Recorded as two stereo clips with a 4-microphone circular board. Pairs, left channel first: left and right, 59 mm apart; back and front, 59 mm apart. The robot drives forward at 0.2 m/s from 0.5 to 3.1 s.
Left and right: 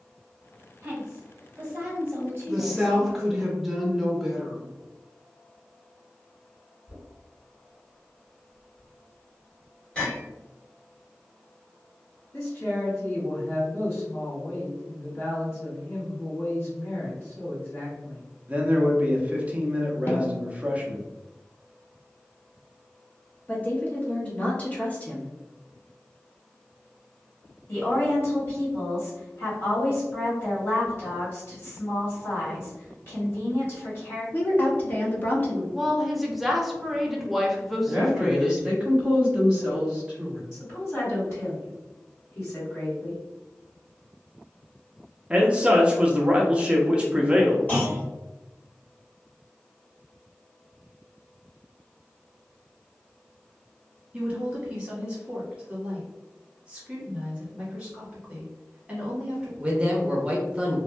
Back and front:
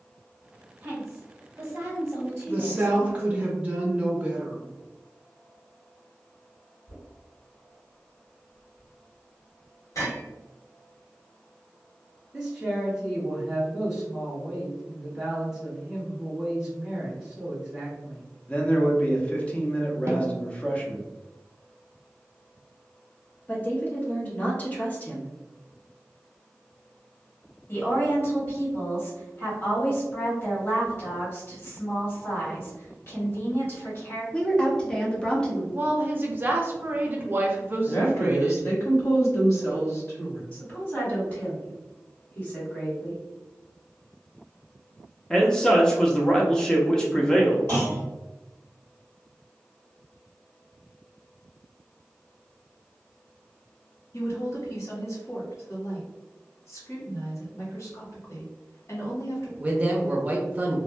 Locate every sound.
0.8 s a woman speaking: 35° right, 1.0 m; by 3.5 s 60° right, 0.8 m
2.5 s a woman speaking: 5° right, 0.6 m; by 4.6 s 10° right, 0.6 m
6.9 s knocking: 160° left, 1.5 m
12.3 s a man speaking: 80° left, 1.4 m
18.5 s a man speaking: 135° right, 0.6 m
20.1 s a snare drum: 40° left, 0.5 m
23.5 s a woman speaking: 140° left, 0.8 m
27.7 s a woman speaking: 135° left, 1.8 m
34.3 s a woman speaking: 120° left, 0.7 m
35.7 s a woman speaking: 5° right, 0.5 m
37.9 s a woman speaking: 170° right, 1.6 m
40.5 s a woman speaking: 125° left, 1.7 m
45.3 s a man speaking: 125° right, 0.6 m
47.7 s a clunk: 150° left, 1.6 m
54.1 s a woman speaking: 165° right, 1.4 m
59.6 s a man speaking: 40° right, 0.6 m